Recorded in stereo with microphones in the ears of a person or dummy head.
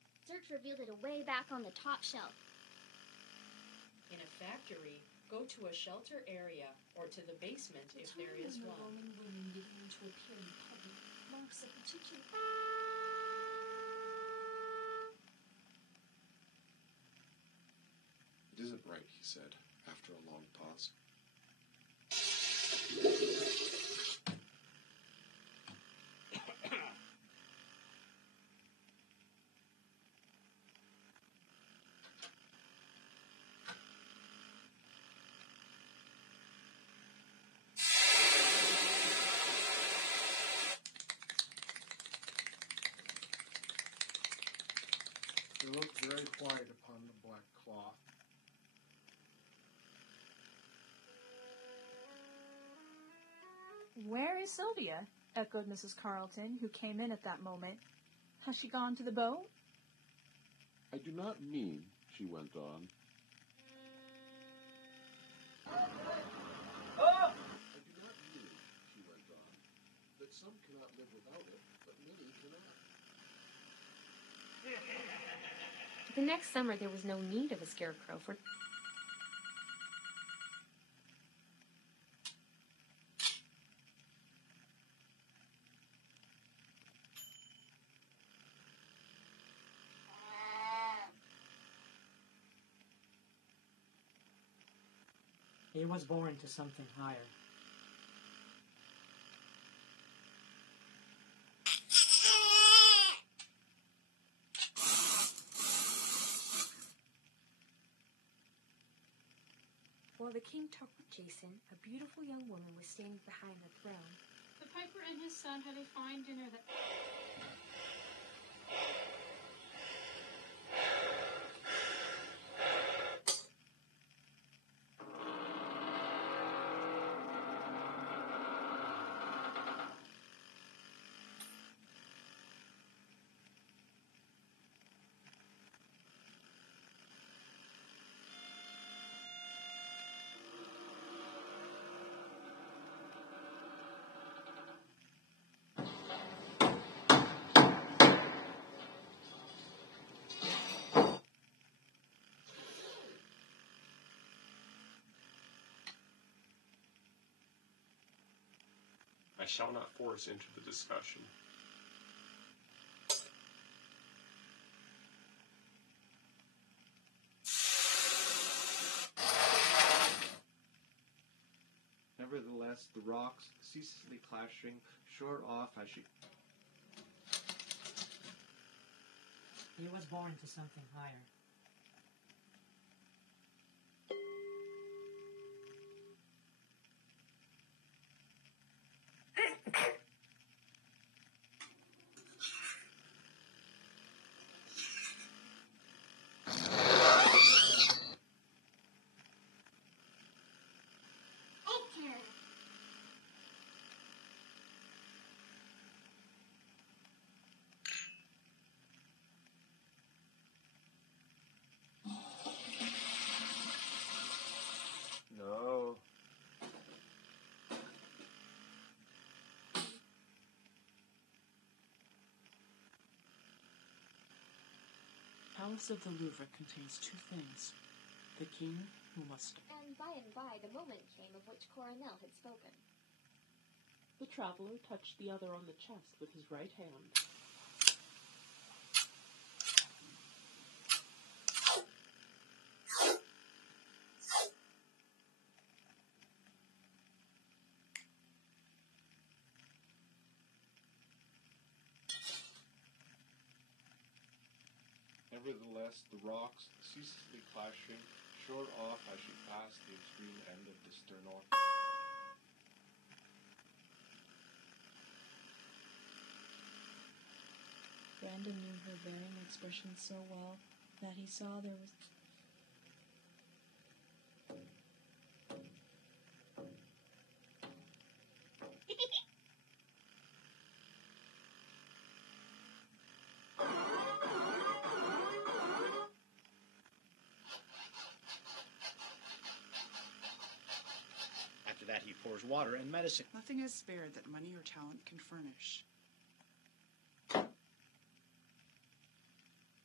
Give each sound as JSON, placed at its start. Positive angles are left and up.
{"t": 0.3, "sound": "a woman speaking", "side_deg": -30, "distance_m": 1.7}
{"t": 4.1, "sound": "a woman speaking", "side_deg": 50, "distance_m": 2.0}
{"t": 7.9, "sound": "a woman speaking", "side_deg": -55, "distance_m": 4.0}
{"t": 12.3, "sound": "a trumpet", "side_deg": -60, "distance_m": 2.0}
{"t": 18.5, "sound": "a man speaking", "side_deg": 55, "distance_m": 1.5}
{"t": 22.1, "sound": "a toilet flushing", "side_deg": -50, "distance_m": 2.5}
{"t": 24.3, "sound": "a thud", "side_deg": 45, "distance_m": 2.5}
{"t": 26.3, "sound": "a cough", "side_deg": 40, "distance_m": 0.8}
{"t": 32.0, "sound": "a microwave", "side_deg": -75, "distance_m": 3.5}
{"t": 37.8, "sound": "frying", "side_deg": -15, "distance_m": 1.5}
{"t": 40.9, "sound": "a finger snap", "side_deg": -70, "distance_m": 0.6}
{"t": 45.6, "sound": "a man speaking", "side_deg": 65, "distance_m": 1.5}
{"t": 51.1, "sound": "a flute", "side_deg": -60, "distance_m": 3.5}
{"t": 54.0, "sound": "a woman speaking", "side_deg": -20, "distance_m": 0.6}
{"t": 60.9, "sound": "a man speaking", "side_deg": -5, "distance_m": 0.6}
{"t": 63.5, "sound": "a violin", "side_deg": -55, "distance_m": 4.0}
{"t": 65.7, "sound": "a shout", "side_deg": -80, "distance_m": 2.0}
{"t": 67.7, "sound": "a man speaking", "side_deg": -65, "distance_m": 2.5}
{"t": 74.5, "sound": "laughter", "side_deg": 40, "distance_m": 1.3}
{"t": 76.1, "sound": "a woman speaking", "side_deg": -10, "distance_m": 0.7}
{"t": 78.5, "sound": "a phone ringing", "side_deg": 40, "distance_m": 2.0}
{"t": 82.2, "sound": "a camera shutter", "side_deg": -80, "distance_m": 2.5}
{"t": 87.2, "sound": "a microwave", "side_deg": -80, "distance_m": 3.0}
{"t": 90.1, "sound": "a cat meowing", "side_deg": -40, "distance_m": 1.6}
{"t": 95.7, "sound": "a man speaking", "side_deg": 75, "distance_m": 0.9}
{"t": 101.7, "sound": "a baby crying", "side_deg": 35, "distance_m": 0.6}
{"t": 103.4, "sound": "a camera shutter", "side_deg": -35, "distance_m": 2.0}
{"t": 104.8, "sound": "a splash", "side_deg": -50, "distance_m": 0.7}
{"t": 110.2, "sound": "a woman speaking", "side_deg": -55, "distance_m": 0.7}
{"t": 114.6, "sound": "a woman speaking", "side_deg": 60, "distance_m": 2.5}
{"t": 116.7, "sound": "breathing", "side_deg": -50, "distance_m": 3.5}
{"t": 123.3, "sound": "breaking glass", "side_deg": -60, "distance_m": 1.2}
{"t": 125.0, "sound": "a squeak", "side_deg": 40, "distance_m": 1.3}
{"t": 131.4, "sound": "a dropped coin", "side_deg": -65, "distance_m": 3.0}
{"t": 138.3, "sound": "a violin", "side_deg": -85, "distance_m": 3.0}
{"t": 140.3, "sound": "a squeak", "side_deg": -35, "distance_m": 1.7}
{"t": 145.8, "sound": "hammering", "side_deg": 20, "distance_m": 0.7}
{"t": 152.5, "sound": "a zipper", "side_deg": -75, "distance_m": 2.5}
{"t": 155.9, "sound": "tapping", "side_deg": -60, "distance_m": 1.3}
{"t": 159.4, "sound": "a man speaking", "side_deg": 80, "distance_m": 1.5}
{"t": 163.1, "sound": "breaking glass", "side_deg": -30, "distance_m": 2.0}
{"t": 167.4, "sound": "frying", "side_deg": 85, "distance_m": 1.3}
{"t": 169.2, "sound": "a sliding door", "side_deg": 75, "distance_m": 0.7}
{"t": 172.2, "sound": "a man speaking", "side_deg": -80, "distance_m": 1.0}
{"t": 176.2, "sound": "a cupboard door", "side_deg": 55, "distance_m": 1.3}
{"t": 179.8, "sound": "a man speaking", "side_deg": -80, "distance_m": 3.5}
{"t": 184.1, "sound": "a bell", "side_deg": 50, "distance_m": 0.6}
{"t": 189.4, "sound": "a sneeze", "side_deg": 55, "distance_m": 0.6}
{"t": 191.6, "sound": "cutlery clinking", "side_deg": -65, "distance_m": 2.0}
{"t": 196.5, "sound": "a zipper", "side_deg": 25, "distance_m": 0.5}
{"t": 201.7, "sound": "a child speaking", "side_deg": -65, "distance_m": 1.9}
{"t": 207.8, "sound": "a rattle", "side_deg": 55, "distance_m": 2.0}
{"t": 212.0, "sound": "a toilet flushing", "side_deg": 40, "distance_m": 1.1}
{"t": 215.3, "sound": "a man speaking", "side_deg": 20, "distance_m": 1.2}
{"t": 216.6, "sound": "a thud", "side_deg": -60, "distance_m": 1.7}
{"t": 219.8, "sound": "a snare drum", "side_deg": -55, "distance_m": 1.0}
{"t": 225.6, "sound": "a woman speaking", "side_deg": 60, "distance_m": 0.9}
{"t": 229.7, "sound": "a woman speaking", "side_deg": 20, "distance_m": 1.4}
{"t": 234.2, "sound": "a woman speaking", "side_deg": -20, "distance_m": 0.7}
{"t": 237.2, "sound": "scissors", "side_deg": -80, "distance_m": 0.5}
{"t": 241.6, "sound": "tape being pulled", "side_deg": -70, "distance_m": 2.5}
{"t": 247.9, "sound": "a finger snap", "side_deg": 10, "distance_m": 0.5}
{"t": 252.1, "sound": "dishes clattering", "side_deg": -25, "distance_m": 2.0}
{"t": 255.3, "sound": "a man speaking", "side_deg": -35, "distance_m": 1.4}
{"t": 261.5, "sound": "a guitar", "side_deg": -15, "distance_m": 1.5}
{"t": 268.2, "sound": "a woman speaking", "side_deg": -30, "distance_m": 1.0}
{"t": 272.0, "sound": "tapping", "side_deg": -50, "distance_m": 1.9}
{"t": 278.9, "sound": "a giggle", "side_deg": -30, "distance_m": 0.5}
{"t": 283.6, "sound": "an alarm", "side_deg": -65, "distance_m": 2.0}
{"t": 287.4, "sound": "an alarm clock", "side_deg": -75, "distance_m": 2.5}
{"t": 291.7, "sound": "a man speaking", "side_deg": -40, "distance_m": 0.6}
{"t": 293.3, "sound": "a woman speaking", "side_deg": -60, "distance_m": 0.7}
{"t": 297.3, "sound": "a door slam", "side_deg": 20, "distance_m": 0.5}